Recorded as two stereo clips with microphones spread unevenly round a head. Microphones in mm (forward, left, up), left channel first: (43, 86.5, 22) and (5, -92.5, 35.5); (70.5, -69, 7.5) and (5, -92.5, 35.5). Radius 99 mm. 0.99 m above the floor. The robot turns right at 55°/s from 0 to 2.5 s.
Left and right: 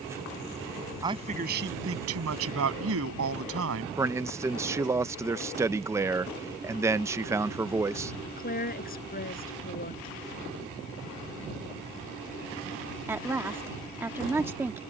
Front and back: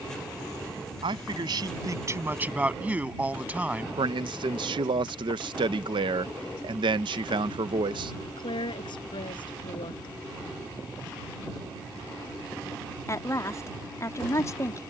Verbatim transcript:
I figured she'd think too much about you all the time. For an instant, she lost their steady glare, and then she found her voice. Claire expressed reluctance. At last, after much thinking,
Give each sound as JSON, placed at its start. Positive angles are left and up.
{"t": 1.0, "sound": "a man speaking", "azimuth_deg": -175}
{"t": 4.0, "sound": "a man speaking", "azimuth_deg": 180}
{"t": 8.4, "sound": "a woman speaking", "azimuth_deg": 35}
{"t": 13.1, "sound": "a woman speaking", "azimuth_deg": -25}